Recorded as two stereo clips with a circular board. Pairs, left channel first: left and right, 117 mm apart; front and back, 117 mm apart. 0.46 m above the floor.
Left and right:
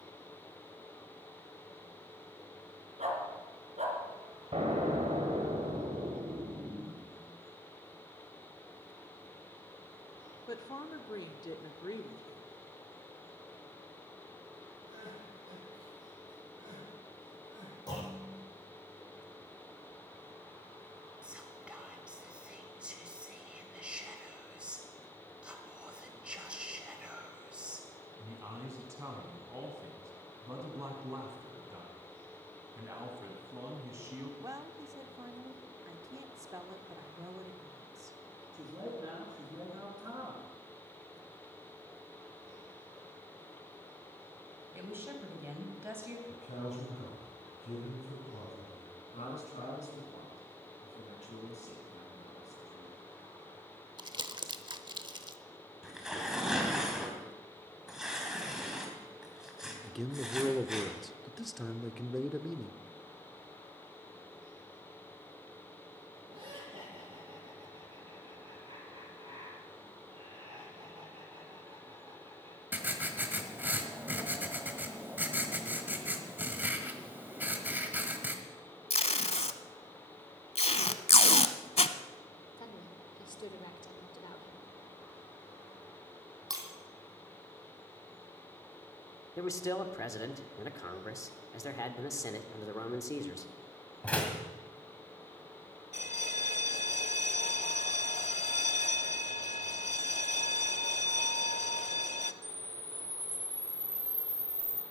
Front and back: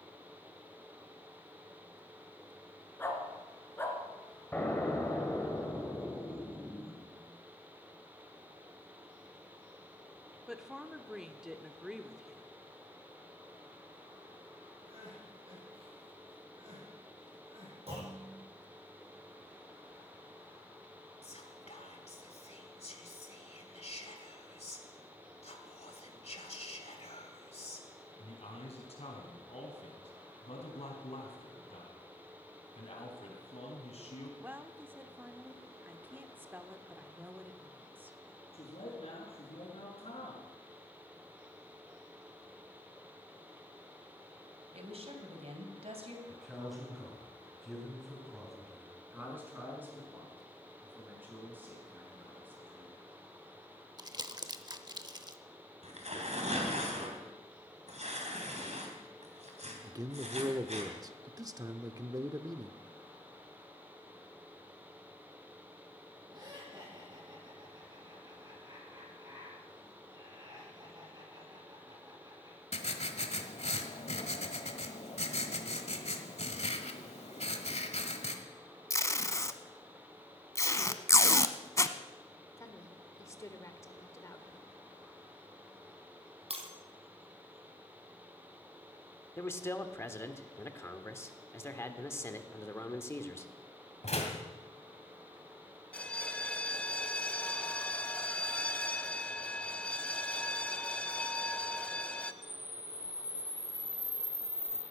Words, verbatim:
But Farmer Green didn't agree with him. Sometimes the things you see in the shadows are more than just shadows. In the eyes of time, all things but a black laughter died, and Alfred flung his shield. Well, he said finally, I can't spell it, but I know what it means. She's late now. She's going out of town. It was Shepherd again. Does you? Towns and go. Driven for closet. Not as tired as the clock. For my children sit down and rest. Again the whirl of words, but this time they conveyed a meaning. Stood erect and looked about him. There was still a president and a Congress, as there had been a Senate under the Roman Caesars.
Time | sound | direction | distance
3.0 | a dog barking | 70° right | 3 m
4.5 | an explosion | 75° right | 2.5 m
10.5 | a woman speaking | 100° left | 1.0 m
14.9 | crying | 140° right | 6.5 m
17.9 | a clunk | 150° left | 9 m
21.2 | whispering | 10° right | 1.9 m
28.2 | a man speaking | 25° right | 4 m
34.4 | a woman speaking | 120° right | 1.0 m
38.5 | a man speaking | 25° right | 4.5 m
44.7 | a woman speaking | 160° right | 3 m
46.3 | a man speaking | 90° left | 3.5 m
49.1 | a man speaking | 105° left | 5.5 m
54.0 | crumpling | 130° right | 0.9 m
55.8 | tearing paper | 175° right | 3 m
59.8 | a man speaking | straight behind | 0.8 m
66.3 | laughter | 130° right | 9.5 m
72.7 | writing | 15° right | 1.5 m
78.9 | tape being pulled | 65° left | 0.8 m
82.6 | a woman speaking | 55° left | 1.3 m
86.5 | breaking glass | 150° right | 2 m
89.4 | a man speaking | 50° left | 1.1 m
94.0 | a door slam | 15° left | 2 m
95.9 | a bell | 80° left | 0.7 m
102.4 | a camera shutter | straight ahead | 6 m